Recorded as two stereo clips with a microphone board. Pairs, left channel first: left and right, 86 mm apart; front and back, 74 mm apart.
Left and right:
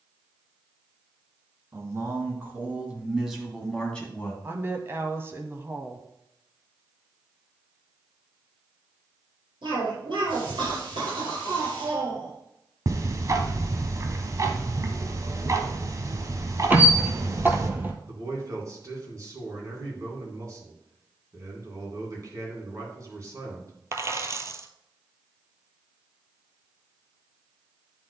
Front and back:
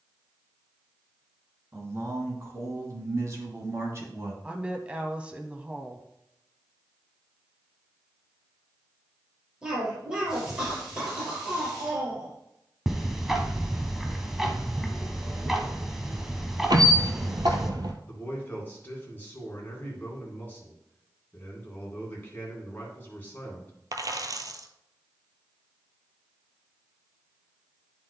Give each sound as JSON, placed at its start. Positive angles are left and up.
{"t": 1.7, "sound": "a man speaking", "azimuth_deg": -135, "distance_m": 2.5}
{"t": 4.4, "sound": "a woman speaking", "azimuth_deg": -115, "distance_m": 1.2}
{"t": 9.6, "sound": "a cough", "azimuth_deg": -100, "distance_m": 3.5}
{"t": 12.9, "sound": "ticking", "azimuth_deg": -95, "distance_m": 1.1}
{"t": 16.7, "sound": "a squeak", "azimuth_deg": -155, "distance_m": 1.2}
{"t": 18.1, "sound": "a man speaking", "azimuth_deg": -55, "distance_m": 2.5}
{"t": 23.9, "sound": "a dropped coin", "azimuth_deg": -145, "distance_m": 0.7}